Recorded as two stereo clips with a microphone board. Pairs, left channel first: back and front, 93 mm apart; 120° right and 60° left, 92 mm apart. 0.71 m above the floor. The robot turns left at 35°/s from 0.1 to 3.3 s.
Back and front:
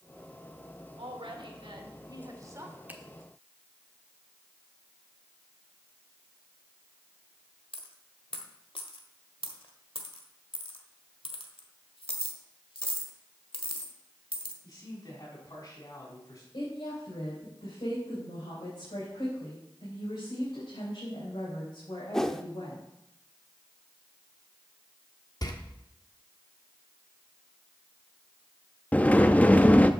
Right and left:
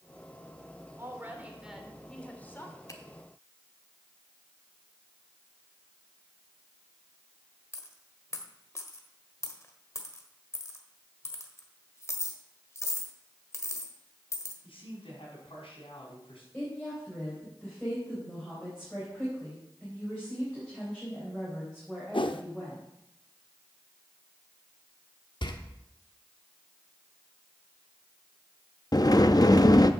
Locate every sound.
1.0 s a woman speaking: 5° left, 2 m; by 2.8 s 60° right, 2 m
2.9 s a finger snap: 70° right, 1.3 m; by 3.0 s 75° right, 1.3 m
7.7 s a dropped coin: straight behind, 1.3 m
14.6 s a man speaking: 140° right, 4.5 m
16.5 s a woman speaking: 160° left, 4 m
22.1 s a whoosh: 95° right, 0.6 m
25.4 s a door slam: 140° right, 1.3 m
28.9 s a sliding door: 115° right, 0.6 m